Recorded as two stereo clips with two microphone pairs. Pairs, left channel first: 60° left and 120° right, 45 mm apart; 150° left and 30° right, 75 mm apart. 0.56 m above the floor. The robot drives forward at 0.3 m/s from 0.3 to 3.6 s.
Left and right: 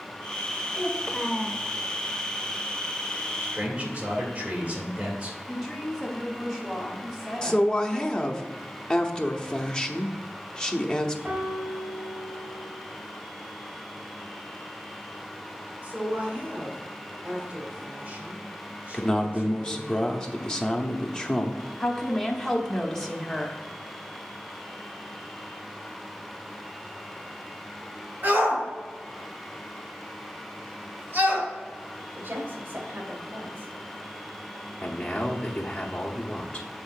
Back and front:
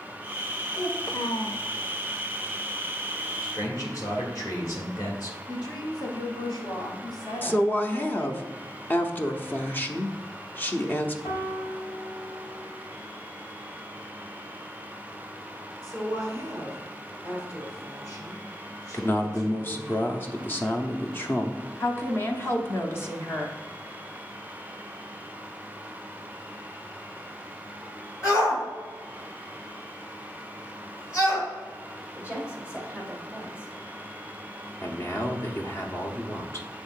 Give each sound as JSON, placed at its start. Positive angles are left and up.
{"t": 0.7, "sound": "a child speaking", "azimuth_deg": 125, "distance_m": 0.9}
{"t": 3.4, "sound": "a man speaking", "azimuth_deg": 180, "distance_m": 2.0}
{"t": 5.5, "sound": "a woman speaking", "azimuth_deg": 145, "distance_m": 2.5}
{"t": 7.4, "sound": "a woman speaking", "azimuth_deg": 115, "distance_m": 0.6}
{"t": 11.2, "sound": "a piano", "azimuth_deg": 165, "distance_m": 1.7}
{"t": 15.8, "sound": "a woman speaking", "azimuth_deg": 180, "distance_m": 2.5}
{"t": 18.9, "sound": "a man speaking", "azimuth_deg": 120, "distance_m": 0.7}
{"t": 21.8, "sound": "a woman speaking", "azimuth_deg": 130, "distance_m": 1.0}
{"t": 28.2, "sound": "a shout", "azimuth_deg": -170, "distance_m": 3.5}
{"t": 32.2, "sound": "a woman speaking", "azimuth_deg": -160, "distance_m": 2.5}
{"t": 34.8, "sound": "a man speaking", "azimuth_deg": 115, "distance_m": 1.1}